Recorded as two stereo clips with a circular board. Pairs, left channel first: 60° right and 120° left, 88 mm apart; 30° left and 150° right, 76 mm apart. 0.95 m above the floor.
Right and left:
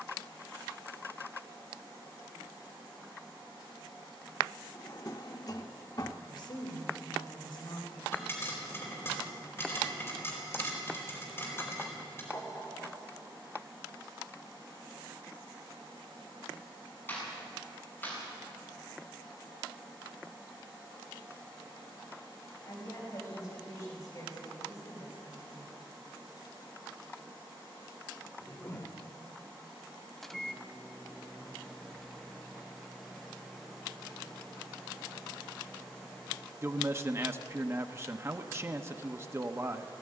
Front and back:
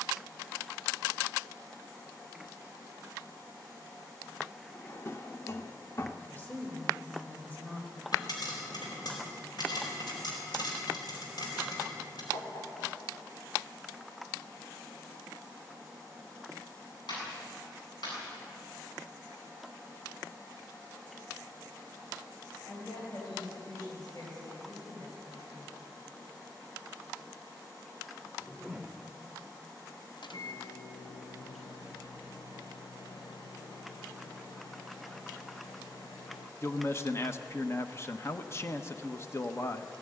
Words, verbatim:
Gilgamesh then asked Pir-napishtim how it chanced that he was still alive.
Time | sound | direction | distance
4.8 | a drawer | 20° right | 0.8 m
6.2 | a woman speaking | 35° right | 3.5 m
8.1 | a pop | straight ahead | 4.5 m
12.3 | tapping | straight ahead | 3.5 m
17.1 | a clap | 10° left | 7.5 m
22.7 | a woman speaking | 10° right | 5 m
28.3 | a whoosh | 70° right | 0.6 m
30.2 | a microwave | 25° left | 0.8 m
36.6 | a man speaking | 70° left | 1.0 m